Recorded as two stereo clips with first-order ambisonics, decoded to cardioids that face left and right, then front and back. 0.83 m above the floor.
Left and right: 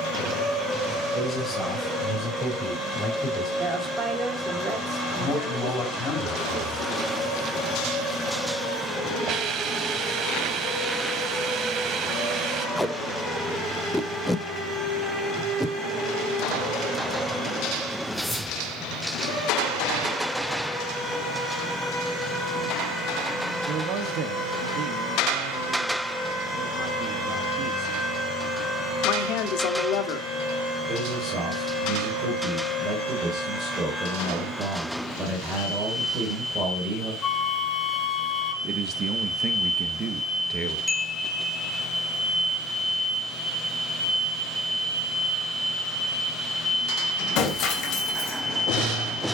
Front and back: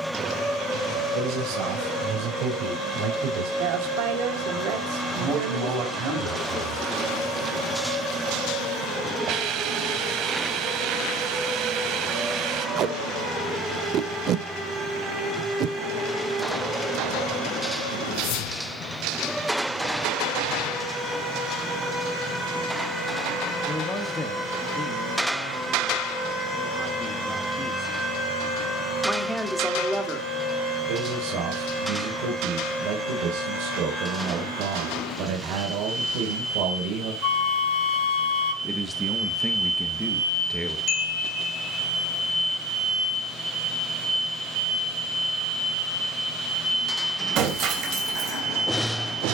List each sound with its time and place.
1.1 s a man speaking: 175° right, 4 m; by 3.5 s 160° left, 3.5 m
3.6 s a woman speaking: 175° right, 2 m
5.2 s a man speaking: 140° left, 6 m
9.3 s a hiss: 140° right, 1.4 m
12.8 s tape being pulled: 175° left, 0.6 m
18.1 s a whoosh: 5° left, 3.5 m
23.7 s a man speaking: 70° right, 1.3 m
29.0 s a woman speaking: 85° left, 1.9 m
30.9 s a man speaking: 160° right, 3 m
37.2 s a flute: 25° left, 0.8 m
38.6 s a man speaking: 100° right, 1.0 m
40.9 s a chime: 15° left, 0.6 m
47.4 s breaking glass: 130° left, 3 m